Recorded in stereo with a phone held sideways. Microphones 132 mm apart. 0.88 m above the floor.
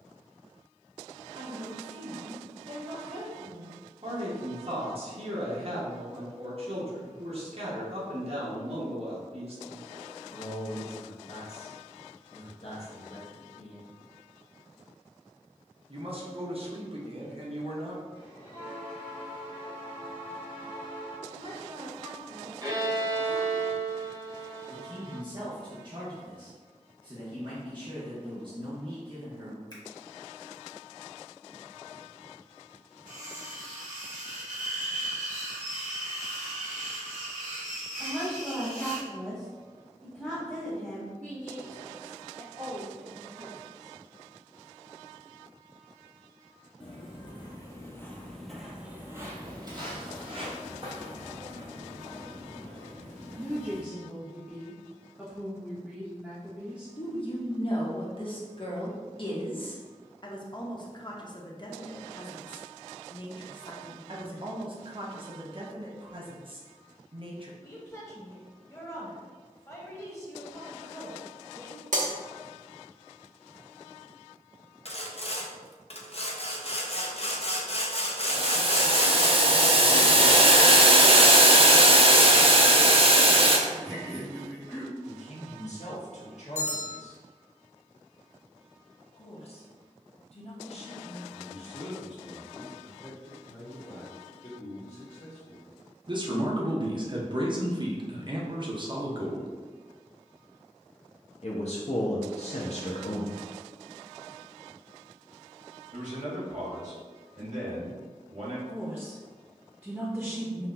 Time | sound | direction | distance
1.4 | a woman speaking | 50° right (ahead or behind) | 0.8 m
4.0 | a man speaking | 50° right (ahead or behind) | 1.3 m
10.3 | a man speaking | 50° left (ahead or behind) | 1.0 m
15.9 | a man speaking | 45° right (ahead or behind) | 0.9 m
18.1 | a bell | 35° left (ahead or behind) | 1.2 m
21.3 | a woman speaking | 50° right (ahead or behind) | 0.7 m
22.6 | a violin | 30° right (ahead or behind) | 1.0 m
24.7 | a man speaking | 35° right (ahead or behind) | 1.1 m
29.7 | a finger snap | 35° left (ahead or behind) | 1.2 m
33.1 | cutlery clinking | 70° right (ahead or behind) | 1.5 m
38.0 | a woman speaking | centre (ahead or behind) | 1.3 m
41.2 | a woman speaking | 75° right (ahead or behind) | 1.5 m
46.8 | footsteps | 45° left (ahead or behind) | 1.2 m
53.4 | a woman speaking | 10° right (ahead or behind) | 0.7 m
57.0 | a woman speaking | 40° left (ahead or behind) | 0.9 m
60.2 | a woman speaking | 35° left (ahead or behind) | 0.6 m
64.1 | a woman speaking | 40° right (ahead or behind) | 0.8 m
67.6 | a woman speaking | 20° left (ahead or behind) | 1.1 m
71.9 | breaking glass | 70° right (ahead or behind) | 0.6 m
74.8 | sawing | 50° left (ahead or behind) | 0.6 m
78.3 | boiling | 45° right (ahead or behind) | 0.5 m
83.7 | laughter | 20° left (ahead or behind) | 1.0 m
85.0 | a man speaking | 60° left (ahead or behind) | 1.3 m
86.5 | a bell | 55° left (ahead or behind) | 1.8 m
89.2 | a woman speaking | 50° left (ahead or behind) | 0.9 m
91.3 | a man speaking | 55° left (ahead or behind) | 1.0 m
96.1 | a man speaking | 35° right (ahead or behind) | 0.6 m
101.4 | a man speaking | 55° left (ahead or behind) | 0.5 m
105.9 | a man speaking | 65° right (ahead or behind) | 1.8 m
108.7 | a woman speaking | 10° right (ahead or behind) | 0.6 m